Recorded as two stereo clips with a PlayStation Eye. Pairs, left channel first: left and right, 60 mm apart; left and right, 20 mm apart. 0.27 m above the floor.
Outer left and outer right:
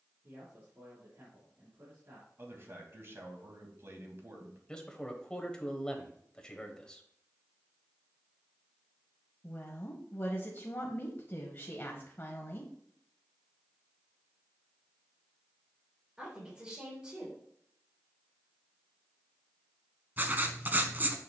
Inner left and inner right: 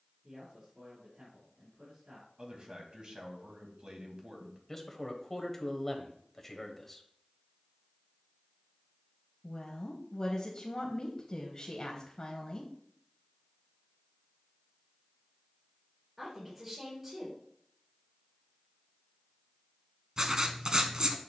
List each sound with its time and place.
0.2 s a man speaking: 45° right (ahead or behind), 3.5 m
2.4 s a man speaking: 45° right (ahead or behind), 1.9 m
4.7 s a man speaking: 15° left (ahead or behind), 1.1 m
9.4 s a woman speaking: 35° left (ahead or behind), 1.0 m
16.2 s a woman speaking: 15° right (ahead or behind), 4.5 m
20.2 s writing: 30° right (ahead or behind), 0.9 m